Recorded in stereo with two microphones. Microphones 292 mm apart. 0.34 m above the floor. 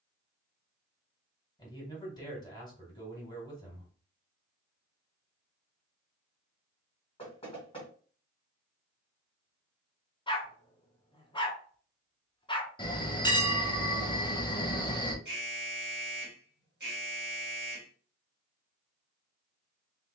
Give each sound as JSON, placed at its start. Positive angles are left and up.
{"t": 1.6, "sound": "a man speaking", "side_deg": 15, "distance_m": 2.0}
{"t": 7.2, "sound": "knocking", "side_deg": 20, "distance_m": 2.0}
{"t": 10.3, "sound": "a dog barking", "side_deg": 20, "distance_m": 0.8}
{"t": 12.8, "sound": "a bell", "side_deg": 15, "distance_m": 0.8}
{"t": 15.2, "sound": "an alarm", "side_deg": -40, "distance_m": 2.5}